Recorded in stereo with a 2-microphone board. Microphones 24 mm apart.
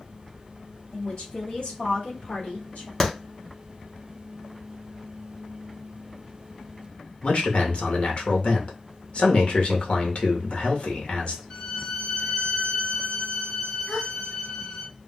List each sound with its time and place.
0.9 s a woman speaking: 60° left (ahead or behind), 1.2 m; by 2.9 s 70° left (ahead or behind), 1.3 m
3.0 s a clap: 10° left (ahead or behind), 1.0 m
7.2 s a man speaking: 55° left (ahead or behind), 1.0 m
11.5 s a violin: 40° left (ahead or behind), 0.7 m
13.9 s a gasp: 25° left (ahead or behind), 0.7 m